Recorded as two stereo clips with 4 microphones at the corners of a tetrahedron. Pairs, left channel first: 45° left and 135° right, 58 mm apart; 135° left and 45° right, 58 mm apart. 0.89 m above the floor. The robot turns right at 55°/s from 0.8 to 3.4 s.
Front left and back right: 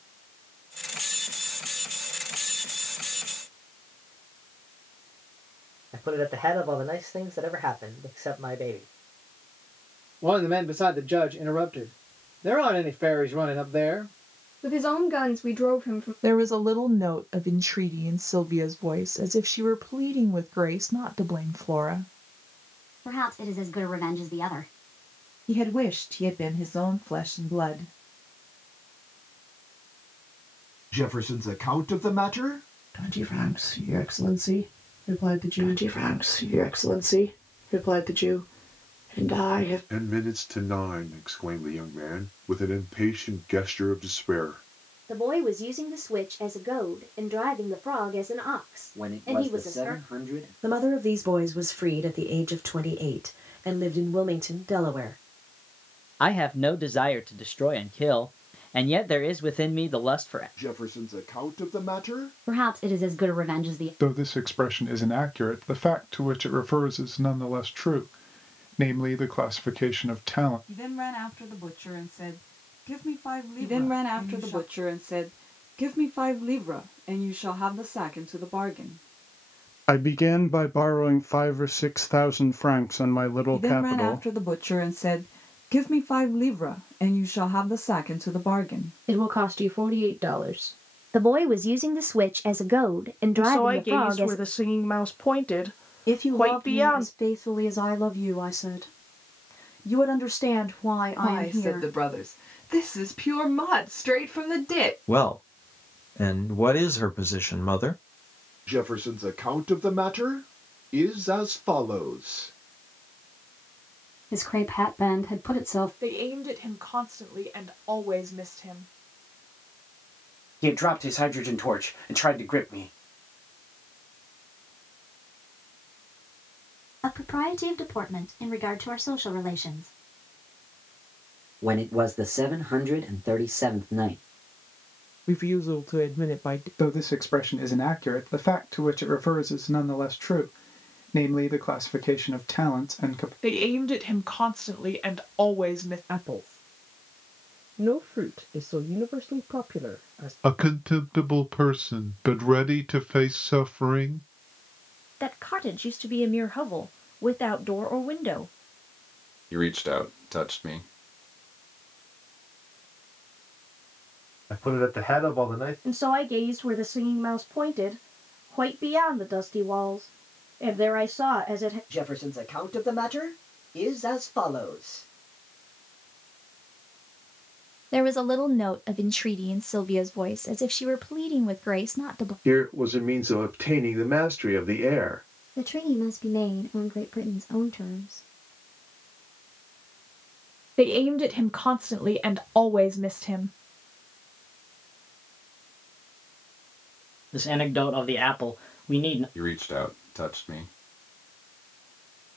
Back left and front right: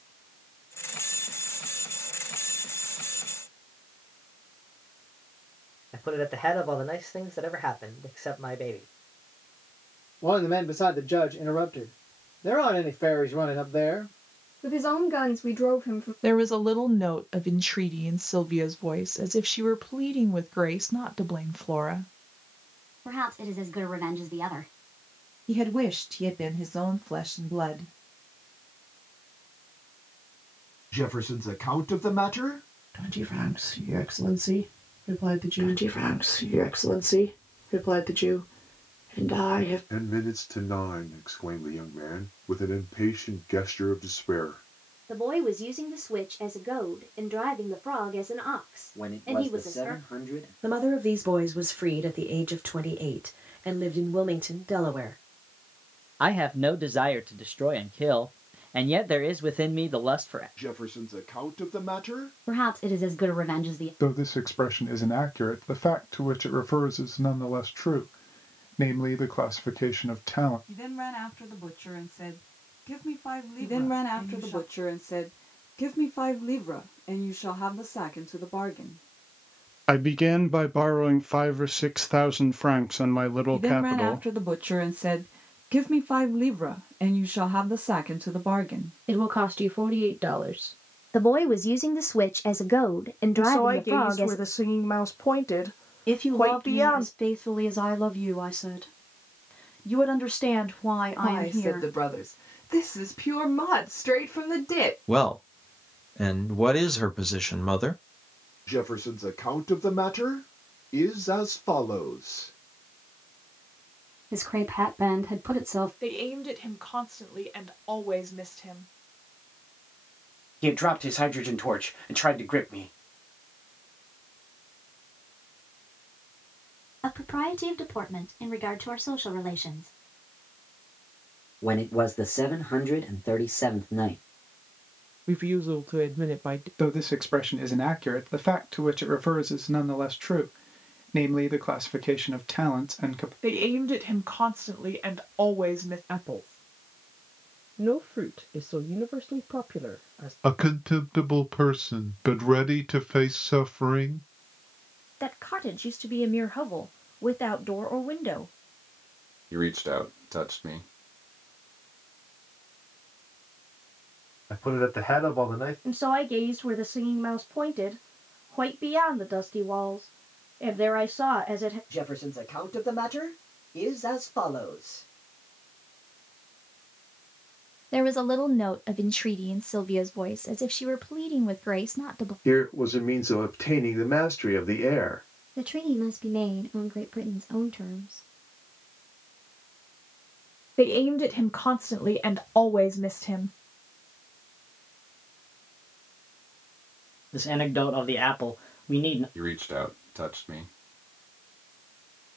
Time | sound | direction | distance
5.9 | a man speaking | 145° right | 1.3 m
10.2 | a man speaking | 170° left | 1.7 m
14.6 | a woman speaking | 105° left | 0.8 m
16.2 | a woman speaking | 130° right | 0.8 m
23.1 | a woman speaking | 10° left | 2 m
25.5 | a woman speaking | 35° left | 1.0 m
30.9 | a man speaking | 90° left | 2.5 m
32.9 | a woman speaking | 5° left | 2.0 m
35.6 | a woman speaking | 90° left | 2 m
39.9 | a man speaking | 140° left | 1.4 m
45.1 | a woman speaking | 100° right | 1.6 m
49.0 | a man speaking | straight behind | 1.5 m
50.6 | a woman speaking | 100° right | 1.6 m
56.2 | a man speaking | 5° right | 0.5 m
60.6 | a man speaking | 60° left | 1.3 m
62.5 | a woman speaking | 170° left | 0.7 m
64.0 | a man speaking | 135° left | 1.0 m
70.7 | a woman speaking | 90° left | 2.5 m
73.6 | a woman speaking | 160° left | 1.7 m
79.9 | a man speaking | 35° left | 0.6 m
83.5 | a woman speaking | 15° left | 1.2 m
89.1 | a woman speaking | 100° right | 0.8 m
91.1 | a woman speaking | 175° left | 0.6 m
93.4 | a woman speaking | 110° left | 0.8 m
96.1 | a woman speaking | 70° left | 1.4 m
101.2 | a woman speaking | 110° left | 2 m
105.1 | a man speaking | 55° left | 0.7 m
108.7 | a man speaking | 160° left | 1.7 m
114.3 | a woman speaking | straight ahead | 1.9 m
116.0 | a woman speaking | 135° right | 1.3 m
120.6 | a man speaking | 65° left | 1.9 m
127.0 | a woman speaking | 85° left | 2.5 m
131.6 | a man speaking | 175° left | 1.8 m
135.3 | a woman speaking | 10° left | 0.7 m
136.8 | a man speaking | 35° left | 1.3 m
143.4 | a woman speaking | 30° right | 1.2 m
146.1 | a woman speaking | 105° right | 0.6 m
150.4 | a man speaking | 95° right | 0.6 m
155.2 | a woman speaking | 95° left | 1.0 m
159.5 | a man speaking | 45° right | 1.2 m
164.5 | a man speaking | 95° left | 2 m
165.8 | a woman speaking | 100° right | 1.0 m
171.9 | a man speaking | 110° left | 1.9 m
177.9 | a woman speaking | 105° left | 0.8 m
182.4 | a man speaking | 175° left | 1.6 m
185.6 | a woman speaking | 25° left | 1.3 m
190.8 | a woman speaking | 160° left | 0.6 m
197.3 | a man speaking | 105° left | 1.4 m
199.3 | a man speaking | 10° left | 1.7 m